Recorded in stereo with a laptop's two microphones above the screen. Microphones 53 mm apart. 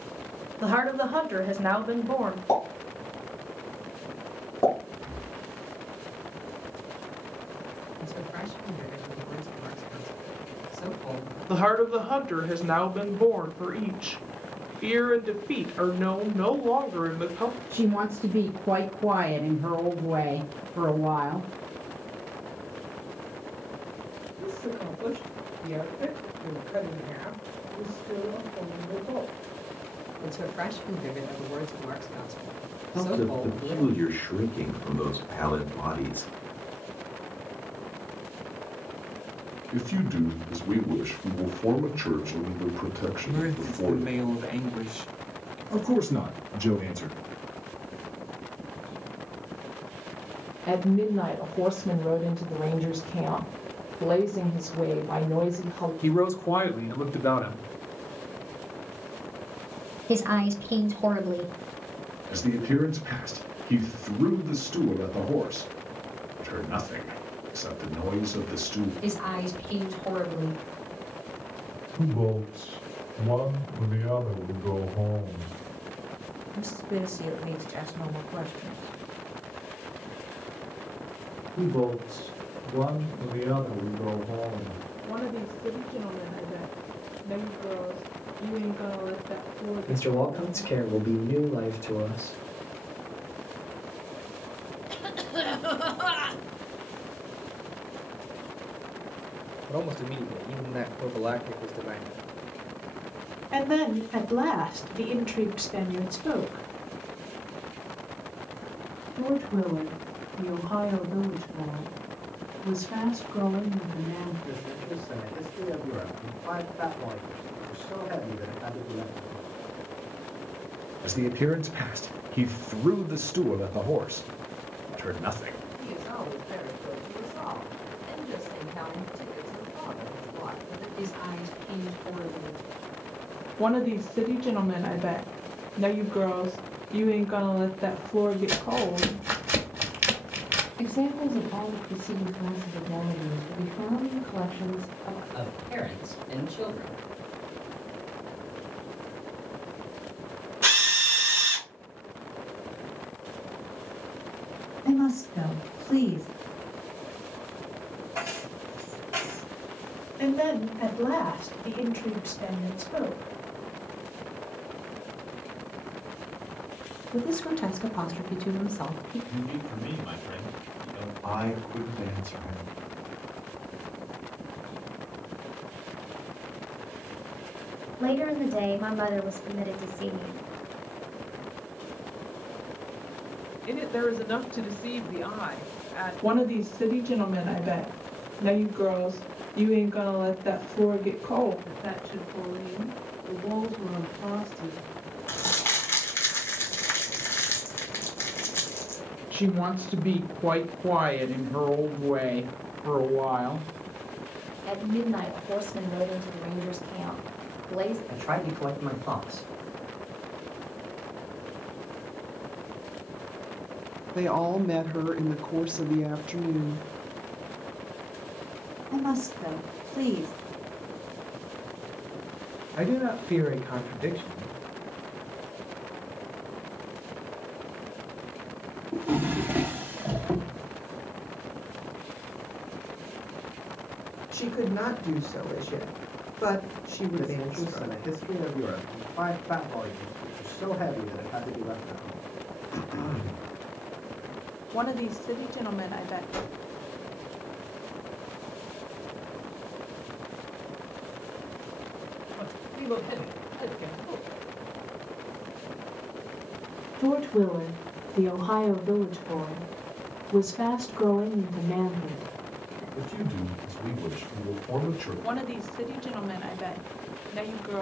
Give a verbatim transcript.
The heart of the hunter has now been born. The heart of the hunter has now been born for each. Fear and defeat are known no longer in the company. She wants to be quite quiet in her old way for a while. This accomplished, the outfit will cut in half is still a formidable book. It's a fresh and vivid of the words of Mark's gospel. Felt so a peculiar shrinking from those pallid bodies. If you do as we wish, we will form a church under their protection. Mirth is the veil of anguish. Of course not, Joe answered. At midnight, a horseman rode into the ranger's camp, blazing his way by noisy hulking. He rose quietly and looked about him. His eyes pained horribly. As the appearance passed, he threw the stool at the horse, but heard nothing except the noise of the stool. His eyes pained horribly. Two boats, one or the other will go home. Missus Biddisy at least asked no more questions. Two boats, one or the other will go home. One of these city gentlemen, I bet. Now you girls, you ain't gonna let that poor... Mister Walcott's care will be new life to us. But almost immediately, even that prophylactic was demanded. And then, at last, the intrigued Spaniard spoke. George Willard, the Ohio village boy, was fast growing into a man. This richness and a history of Europe in five fat volumes were so heavy that it had to be left behind. As the appearance passed, he threw the stool at the horse, but heard nothing. He is always very good to us all. And just think how many tickets her father has bought for the... His eyes pained horribly. One of these city gentlemen, I bet. Now you girls, you ain't gonna let that floor get cold. Examples of all the preceding classes of maladies will be found in the collections of, of parents and children. I must go, please. And then, at last, the intrigued Spaniard spoke. With this grotesque apostrophe to himself, he... You speak for me, my friend. The elder... I couldn't answer him. Later in the day, my mother was permitted to see me. In it, there is enough to deceive the eye. At one of these city gentlemen, I bet. Now you girls, you ain't gonna let that floor get cold. The thatch had fallen in, the walls were unplastered. She wants to be quite quiet in her old way for a while. At midnight, a horseman rode into the ranger's camp. Blazing. I tried to collect my thoughts. They all met her in the course of the afternoon. I must go, please. I do not fear a contradiction. She could not do so as yet, but she would have interest in a history of Europe in five fat volumes, which were so heavy that it had to be left at home. One of these city gentlemen, I bet. But we will have it. I'll get a book. George Willard, the Ohio village boy, was fast growing into manhood. If you do as we wish, we will form a church. One of these city gentlemen, I bet. Now you girls.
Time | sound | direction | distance
0.6 | a woman speaking | 50° right (ahead or behind) | 0.8 m
2.5 | a pop | 65° left (ahead or behind) | 1.6 m
5.0 | breathing | 65° right (ahead or behind) | 0.5 m
8.0 | a man speaking | 5° left (ahead or behind) | 3 m
11.5 | a woman speaking | 15° right (ahead or behind) | 0.8 m
17.7 | a woman speaking | 55° right (ahead or behind) | 0.5 m
24.4 | a woman speaking | 60° right (ahead or behind) | 1.8 m
30.2 | a man speaking | 15° left (ahead or behind) | 0.8 m
32.9 | a man speaking | 35° left (ahead or behind) | 0.9 m
39.7 | a man speaking | 70° right (ahead or behind) | 1.2 m
43.3 | a man speaking | 15° right (ahead or behind) | 0.9 m
45.7 | a man speaking | 75° right (ahead or behind) | 1.7 m
50.7 | a woman speaking | centre (ahead or behind) | 0.9 m
56.0 | a man speaking | 55° left (ahead or behind) | 0.6 m
60.1 | a woman speaking | 55° right (ahead or behind) | 0.6 m
62.3 | a man speaking | 70° right (ahead or behind) | 1.3 m
69.0 | a woman speaking | 60° right (ahead or behind) | 2.5 m
72.0 | a man speaking | 30° right (ahead or behind) | 2 m
76.5 | a woman speaking | 50° right (ahead or behind) | 0.7 m
81.6 | a man speaking | 75° right (ahead or behind) | 1.6 m
85.1 | a woman speaking | 35° right (ahead or behind) | 1.2 m
89.9 | a man speaking | 55° left (ahead or behind) | 1.4 m
94.9 | a cough | 15° left (ahead or behind) | 0.7 m
99.7 | a man speaking | 15° right (ahead or behind) | 0.8 m
103.5 | a woman speaking | 25° right (ahead or behind) | 0.9 m
109.2 | a woman speaking | 70° right (ahead or behind) | 1.4 m
114.4 | a man speaking | 30° right (ahead or behind) | 2.0 m
121.0 | a man speaking | 50° right (ahead or behind) | 0.6 m
125.8 | a woman speaking | 10° right (ahead or behind) | 1.6 m
131.0 | a woman speaking | 50° right (ahead or behind) | 2.5 m
133.6 | a woman speaking | 10° right (ahead or behind) | 0.5 m
138.5 | crumpling | 45° right (ahead or behind) | 1.3 m
140.8 | a woman speaking | 35° left (ahead or behind) | 0.8 m
145.3 | a man speaking | 20° right (ahead or behind) | 2.5 m
150.6 | a drill | 55° right (ahead or behind) | 1.4 m
154.8 | a woman speaking | 75° left (ahead or behind) | 1.9 m
158.2 | keys jangling | 60° right (ahead or behind) | 2 m
160.2 | a woman speaking | 35° left (ahead or behind) | 1.9 m
167.1 | a woman speaking | 20° left (ahead or behind) | 0.7 m
169.3 | a man speaking | 5° left (ahead or behind) | 3 m
171.2 | a man speaking | 45° right (ahead or behind) | 2 m
178.0 | a woman speaking | 45° right (ahead or behind) | 0.9 m
183.7 | a woman speaking | 25° left (ahead or behind) | 0.5 m
186.2 | a woman speaking | 65° right (ahead or behind) | 2 m
191.7 | a woman speaking | 65° right (ahead or behind) | 2.5 m
195.3 | crumpling | 45° left (ahead or behind) | 1.0 m
199.3 | a woman speaking | 35° right (ahead or behind) | 0.7 m
204.7 | a woman speaking | 30° right (ahead or behind) | 1.7 m
208.1 | a man speaking | 60° right (ahead or behind) | 2.5 m
214.2 | a woman speaking | 20° right (ahead or behind) | 0.5 m
218.9 | a woman speaking | 65° right (ahead or behind) | 1.2 m
222.8 | a man speaking | 30° right (ahead or behind) | 0.7 m
228.9 | a drawer | 35° right (ahead or behind) | 0.7 m
234.3 | a woman speaking | 65° left (ahead or behind) | 0.9 m
237.2 | a man speaking | 50° left (ahead or behind) | 0.8 m
242.7 | throat clearing | 70° left (ahead or behind) | 0.5 m
244.7 | a woman speaking | 80° left | 0.5 m
246.3 | a whoosh | 20° left (ahead or behind) | 1.3 m
252.4 | a man speaking | 85° left | 1.1 m
257.0 | a woman speaking | 5° right (ahead or behind) | 1.9 m
262.9 | a man speaking | 15° right (ahead or behind) | 2.5 m
265.2 | a woman speaking | 10° left (ahead or behind) | 0.7 m